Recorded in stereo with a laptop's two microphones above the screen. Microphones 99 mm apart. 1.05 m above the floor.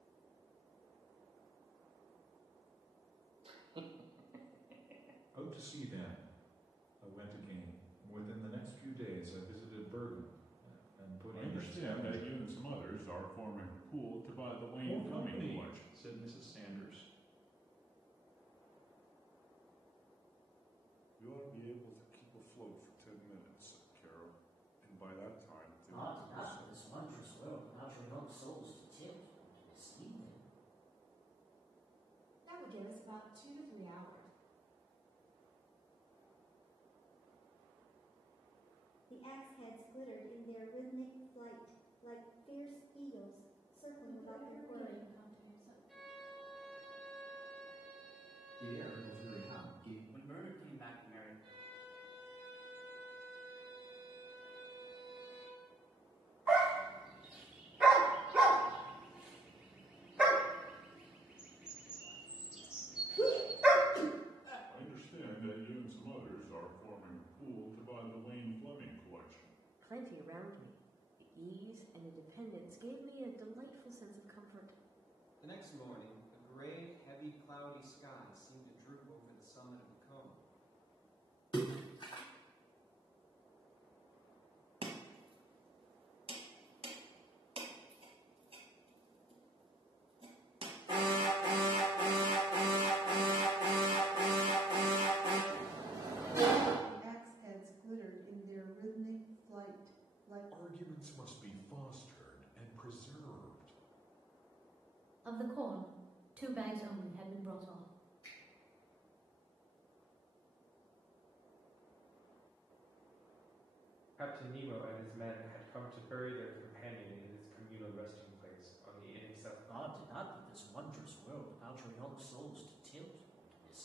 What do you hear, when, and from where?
3.5 s laughter: 75° right (ahead or behind), 0.6 m; by 5.2 s 10° right (ahead or behind), 1.6 m
5.3 s a man speaking: 30° right (ahead or behind), 1.5 m
11.3 s a man speaking: 20° left (ahead or behind), 0.7 m
14.8 s a man speaking: centre (ahead or behind), 0.8 m
21.2 s a man speaking: 20° left (ahead or behind), 0.6 m
25.9 s a man speaking: 30° left (ahead or behind), 1.3 m
32.5 s a woman speaking: 55° right (ahead or behind), 1.3 m
39.1 s a woman speaking: 60° left (ahead or behind), 0.7 m
44.0 s a woman speaking: 70° right (ahead or behind), 1.6 m
45.9 s a violin: 5° right (ahead or behind), 1.1 m
48.6 s a man speaking: 70° right (ahead or behind), 1.4 m
50.1 s a man speaking: 20° left (ahead or behind), 1.6 m
51.4 s a violin: 45° right (ahead or behind), 1.5 m
56.5 s a dog barking: 10° right (ahead or behind), 0.7 m
63.2 s a shout: 40° left (ahead or behind), 1.1 m
64.7 s a man speaking: 25° left (ahead or behind), 1.5 m
69.8 s a woman speaking: 30° right (ahead or behind), 0.6 m
75.4 s a man speaking: 35° left (ahead or behind), 0.8 m
81.5 s a splash: 50° left (ahead or behind), 0.6 m
84.8 s chopping: 75° right (ahead or behind), 0.7 m
90.9 s an alarm: 45° right (ahead or behind), 1.5 m
95.5 s a sliding door: 25° right (ahead or behind), 1.0 m
96.9 s a woman speaking: 30° right (ahead or behind), 0.6 m
100.5 s a man speaking: 10° left (ahead or behind), 0.5 m
105.2 s a woman speaking: 15° right (ahead or behind), 0.6 m
108.2 s a finger snap: 30° left (ahead or behind), 1.7 m
114.2 s a man speaking: 5° right (ahead or behind), 0.8 m
119.7 s a man speaking: 5° left (ahead or behind), 0.9 m